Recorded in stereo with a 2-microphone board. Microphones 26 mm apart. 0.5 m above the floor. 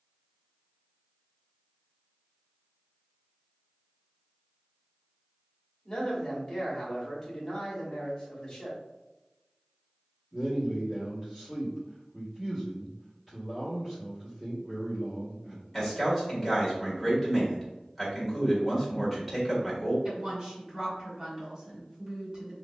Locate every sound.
5.8 s a man speaking: 20° left (ahead or behind), 1.3 m
10.3 s a man speaking: 15° right (ahead or behind), 1.5 m
15.7 s a man speaking: centre (ahead or behind), 1.5 m
20.1 s a woman speaking: 35° right (ahead or behind), 1.5 m